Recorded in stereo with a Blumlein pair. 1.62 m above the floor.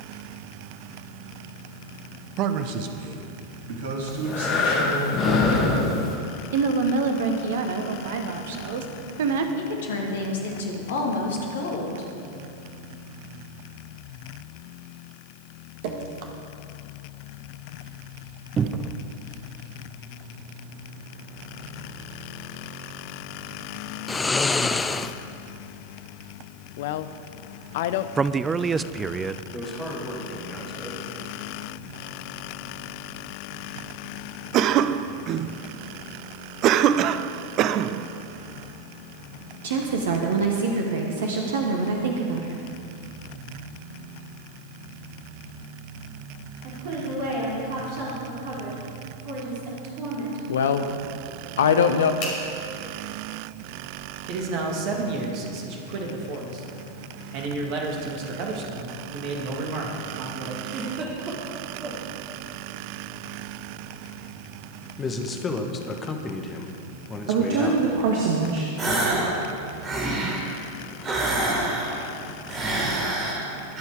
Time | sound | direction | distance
2.4 | a man speaking | 35° right | 0.9 m
4.1 | breathing | 30° left | 2.5 m
6.5 | a woman speaking | 55° right | 1.4 m
9.6 | a woman speaking | 60° left | 2.5 m
15.8 | dripping | 45° right | 1.6 m
18.6 | a cupboard door | 20° right | 0.9 m
24.1 | snoring | 10° left | 0.5 m
26.8 | a woman speaking | 50° left | 0.6 m
28.2 | a man speaking | 15° right | 0.5 m
29.5 | a man speaking | 10° right | 4 m
34.5 | a cough | 35° right | 0.6 m
39.6 | a woman speaking | 60° right | 1.3 m
46.6 | a woman speaking | 50° right | 5 m
50.5 | a woman speaking | 65° left | 1.0 m
52.2 | a finger snap | 40° left | 5.5 m
54.3 | a man speaking | 40° right | 2.5 m
60.6 | a giggle | 30° right | 3.5 m
65.0 | a man speaking | 20° left | 1.6 m
67.3 | a woman speaking | 50° right | 1.6 m
68.8 | a gasp | 25° right | 3.5 m